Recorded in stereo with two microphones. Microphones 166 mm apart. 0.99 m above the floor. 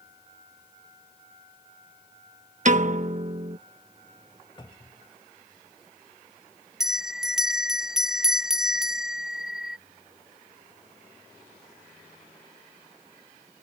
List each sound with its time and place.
2.6 s a piano: 50° right (ahead or behind)
4.6 s a cupboard door: 30° left (ahead or behind)
6.8 s a bell: 5° right (ahead or behind)